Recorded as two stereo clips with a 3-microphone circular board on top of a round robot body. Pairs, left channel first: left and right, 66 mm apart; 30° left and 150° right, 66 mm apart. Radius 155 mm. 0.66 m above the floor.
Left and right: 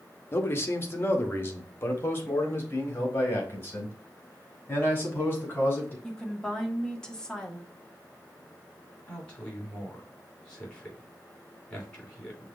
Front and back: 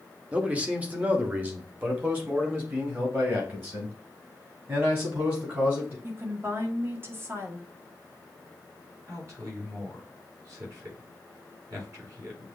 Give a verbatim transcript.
Nobody seems to know the reason, but a post-mortem is being held by Atkinson, and I suppose the cause of... You can bind me to silence. I'll tell you more, said Faith, after he had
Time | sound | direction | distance
0.3 | a man speaking | 140° left | 1.1 m
6.0 | a woman speaking | 165° left | 1.7 m
9.1 | a man speaking | 165° left | 3.5 m